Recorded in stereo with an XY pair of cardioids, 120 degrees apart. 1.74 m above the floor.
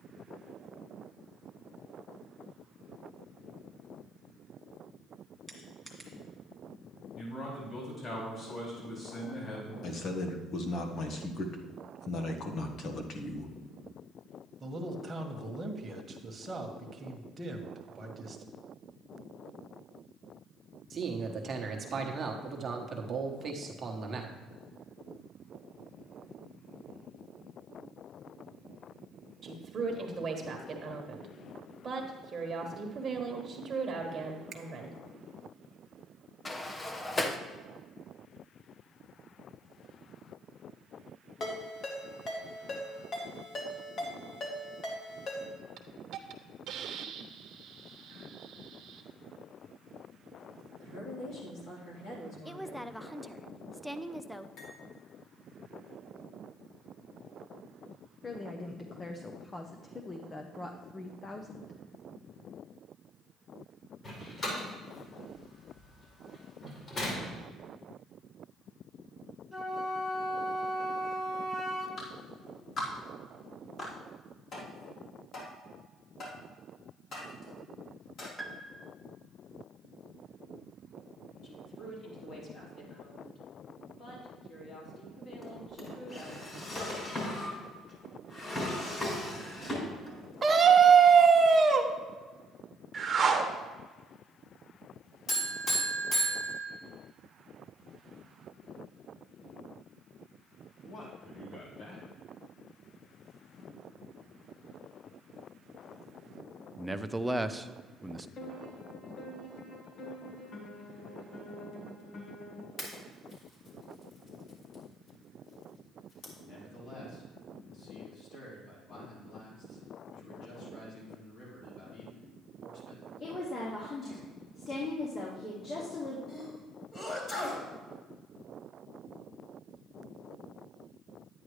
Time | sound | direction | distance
5.5 | crushing | 5° left | 2 m
7.1 | a man speaking | 35° left | 5 m
9.8 | a man speaking | 55° left | 1.4 m
14.6 | a man speaking | 25° right | 1.5 m
20.9 | a man speaking | 40° right | 1.1 m
29.4 | a woman speaking | 35° right | 1.3 m
34.5 | a finger snap | 40° right | 1.1 m
36.5 | a sliding door | 20° left | 0.8 m
41.4 | a ringtone | 45° left | 2.5 m
45.8 | a hiss | 70° right | 1.1 m
50.8 | a woman speaking | 65° left | 3.5 m
52.5 | a woman speaking | 5° left | 0.6 m
54.6 | cutlery clinking | 65° left | 2.5 m
58.2 | a woman speaking | 25° left | 0.8 m
64.0 | a door slam | 45° left | 5 m
69.5 | a flute | 10° left | 1.9 m
72.0 | a clap | 45° left | 4.5 m
74.5 | tapping | 50° left | 4 m
78.4 | a piano | 5° right | 0.6 m
81.4 | a woman speaking | 50° left | 4.5 m
85.4 | a drawer | 30° left | 4 m
90.4 | a scream | 30° right | 1.2 m
92.9 | a whoosh | 35° right | 1.3 m
95.3 | a buzzer | 55° left | 5 m
100.8 | a man speaking | 50° left | 1.4 m
106.8 | a man speaking | 10° right | 0.5 m
108.4 | a piano | 55° left | 1.5 m
112.8 | a pop | 45° left | 3 m
116.4 | a man speaking | 55° left | 4.5 m
123.2 | a woman speaking | 45° left | 3.5 m
126.3 | a sneeze | 30° left | 3.5 m